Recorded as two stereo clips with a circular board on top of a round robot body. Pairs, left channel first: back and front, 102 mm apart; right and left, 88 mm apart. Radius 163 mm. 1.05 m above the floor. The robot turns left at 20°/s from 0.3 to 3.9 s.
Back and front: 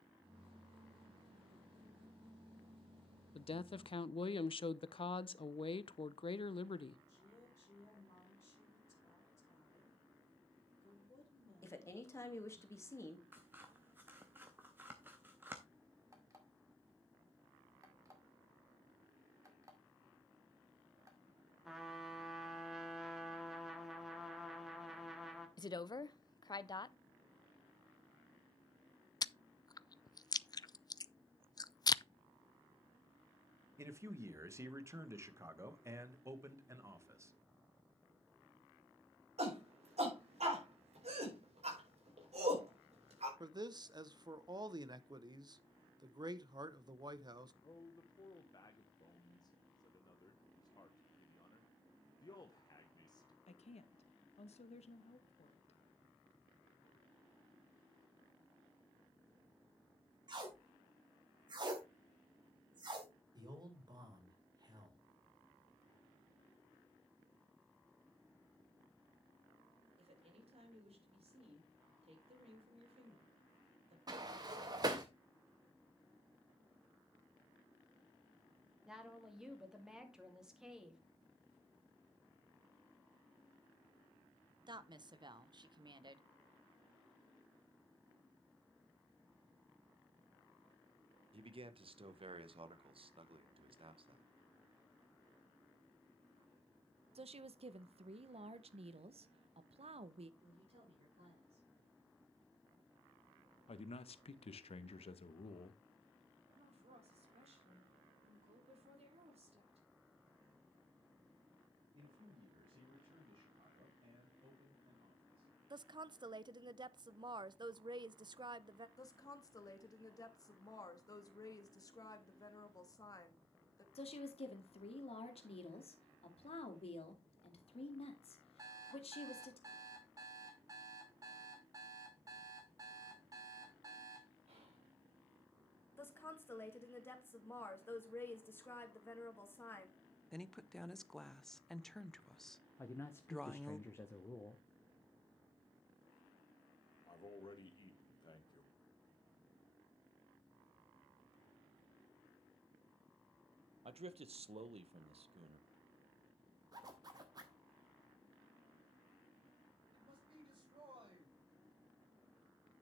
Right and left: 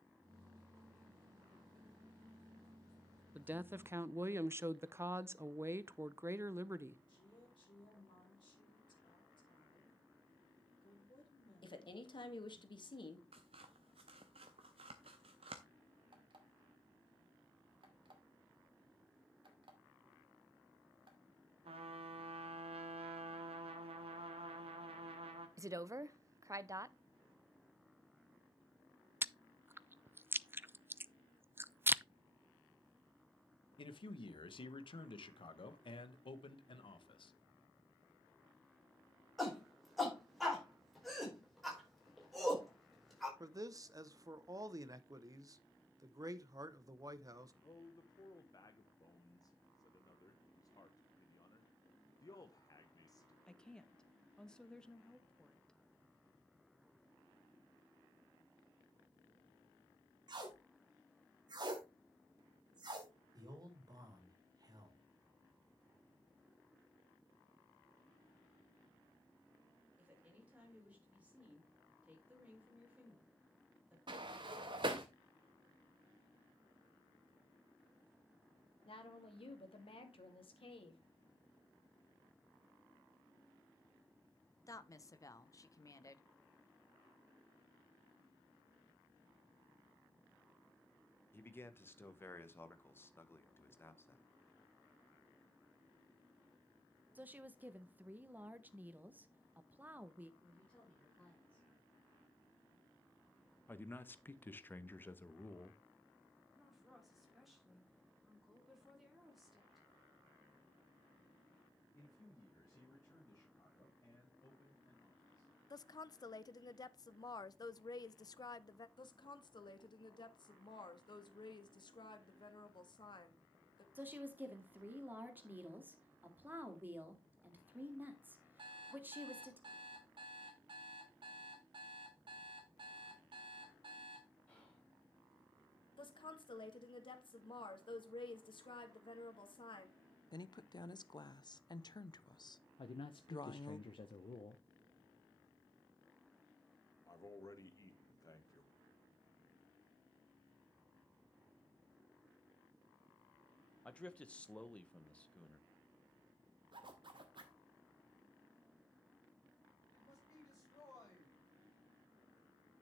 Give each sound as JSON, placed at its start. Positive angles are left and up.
{"t": 3.4, "sound": "a woman speaking", "azimuth_deg": 165, "distance_m": 0.7}
{"t": 7.1, "sound": "a woman speaking", "azimuth_deg": -120, "distance_m": 3.0}
{"t": 11.6, "sound": "a woman speaking", "azimuth_deg": -120, "distance_m": 2.0}
{"t": 13.3, "sound": "scissors", "azimuth_deg": 70, "distance_m": 0.5}
{"t": 16.1, "sound": "an alarm clock", "azimuth_deg": 60, "distance_m": 2.0}
{"t": 21.6, "sound": "a trumpet", "azimuth_deg": 85, "distance_m": 1.1}
{"t": 25.6, "sound": "a woman speaking", "azimuth_deg": 140, "distance_m": 0.7}
{"t": 29.2, "sound": "chewing", "azimuth_deg": 150, "distance_m": 0.6}
{"t": 33.8, "sound": "a man speaking", "azimuth_deg": -65, "distance_m": 1.0}
{"t": 39.4, "sound": "a shout", "azimuth_deg": 0, "distance_m": 5.0}
{"t": 43.4, "sound": "a man speaking", "azimuth_deg": 45, "distance_m": 1.0}
{"t": 47.6, "sound": "a man speaking", "azimuth_deg": -135, "distance_m": 1.2}
{"t": 53.5, "sound": "a woman speaking", "azimuth_deg": -170, "distance_m": 1.0}
{"t": 60.3, "sound": "tape being pulled", "azimuth_deg": 45, "distance_m": 1.4}
{"t": 63.4, "sound": "a man speaking", "azimuth_deg": 45, "distance_m": 3.0}
{"t": 70.0, "sound": "a woman speaking", "azimuth_deg": 15, "distance_m": 4.5}
{"t": 74.1, "sound": "a sliding door", "azimuth_deg": 50, "distance_m": 0.5}
{"t": 78.8, "sound": "a woman speaking", "azimuth_deg": -85, "distance_m": 3.0}
{"t": 84.7, "sound": "a woman speaking", "azimuth_deg": -40, "distance_m": 1.0}
{"t": 91.3, "sound": "a man speaking", "azimuth_deg": -25, "distance_m": 1.2}
{"t": 97.2, "sound": "a woman speaking", "azimuth_deg": 20, "distance_m": 0.8}
{"t": 100.4, "sound": "a woman speaking", "azimuth_deg": -10, "distance_m": 4.5}
{"t": 103.7, "sound": "a man speaking", "azimuth_deg": -160, "distance_m": 0.9}
{"t": 106.5, "sound": "a woman speaking", "azimuth_deg": 0, "distance_m": 4.5}
{"t": 111.9, "sound": "a man speaking", "azimuth_deg": -35, "distance_m": 5.0}
{"t": 115.7, "sound": "a woman speaking", "azimuth_deg": -45, "distance_m": 0.6}
{"t": 119.0, "sound": "a woman speaking", "azimuth_deg": -125, "distance_m": 1.6}
{"t": 124.0, "sound": "a woman speaking", "azimuth_deg": 160, "distance_m": 2.0}
{"t": 128.6, "sound": "an alarm clock", "azimuth_deg": 55, "distance_m": 1.0}
{"t": 134.5, "sound": "whispering", "azimuth_deg": -15, "distance_m": 5.5}
{"t": 136.0, "sound": "a woman speaking", "azimuth_deg": -110, "distance_m": 2.5}
{"t": 140.3, "sound": "a woman speaking", "azimuth_deg": -95, "distance_m": 0.9}
{"t": 142.8, "sound": "a man speaking", "azimuth_deg": -115, "distance_m": 0.7}
{"t": 147.1, "sound": "a man speaking", "azimuth_deg": -140, "distance_m": 1.9}
{"t": 153.8, "sound": "a man speaking", "azimuth_deg": -15, "distance_m": 0.8}
{"t": 156.7, "sound": "a zipper", "azimuth_deg": 50, "distance_m": 0.6}
{"t": 159.9, "sound": "a man speaking", "azimuth_deg": -35, "distance_m": 7.0}